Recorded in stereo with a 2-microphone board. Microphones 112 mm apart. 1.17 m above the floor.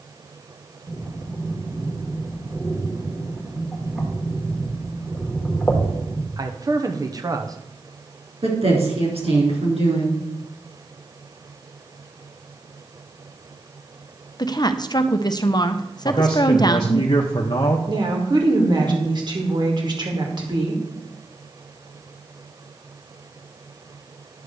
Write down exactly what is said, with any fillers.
I fervently trust. But this he abstained from doing. The cat, struck with this remark, set the sparrow down. Augustine, wasn't eager for now. Now, who do you imagine these two voyagers turned out to be?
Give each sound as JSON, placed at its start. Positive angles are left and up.
{"t": 0.9, "sound": "breathing", "side_deg": 0, "distance_m": 1.6}
{"t": 6.4, "sound": "a man speaking", "side_deg": -35, "distance_m": 0.8}
{"t": 8.4, "sound": "a woman speaking", "side_deg": -70, "distance_m": 4.0}
{"t": 14.4, "sound": "a woman speaking", "side_deg": 40, "distance_m": 0.6}
{"t": 16.1, "sound": "a man speaking", "side_deg": 45, "distance_m": 0.9}
{"t": 17.9, "sound": "a woman speaking", "side_deg": -45, "distance_m": 2.0}